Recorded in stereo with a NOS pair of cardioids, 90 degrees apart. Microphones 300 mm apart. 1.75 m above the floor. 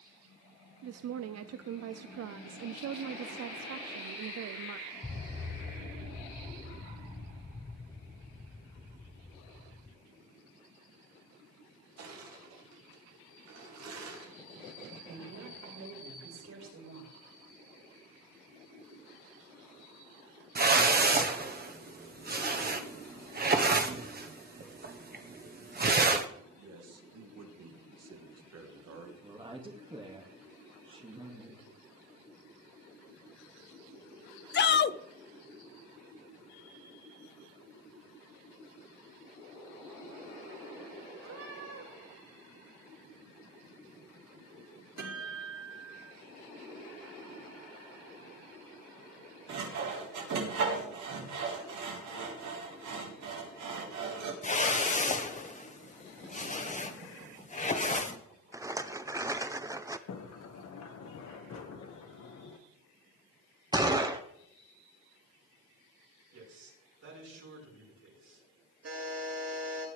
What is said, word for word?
This morning I took them by surprise and showed my dissatisfaction in a very marked way. I declare, she murmured. No! That is sure to be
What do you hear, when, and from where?
0.8 s a woman speaking: 60° right, 0.7 m
5.0 s an explosion: 10° left, 0.9 m
12.0 s crushing: 60° right, 3 m
15.1 s a woman speaking: 65° right, 7.5 m
20.6 s a whoosh: 30° right, 1.3 m
26.6 s a man speaking: 55° right, 2.5 m
29.2 s a woman speaking: 15° right, 2 m
34.5 s a shout: 35° left, 0.7 m
41.2 s a cat meowing: 60° right, 8 m
45.0 s a guitar: 55° right, 6 m
49.5 s sawing: 70° right, 4 m
54.4 s a whoosh: 25° left, 1.4 m
58.5 s a rattle: 10° right, 0.7 m
60.1 s a sliding door: 55° left, 1.8 m
63.7 s a gunshot: 15° right, 1.2 m
66.3 s a man speaking: 65° right, 7.5 m
68.8 s a buzzer: 60° right, 7 m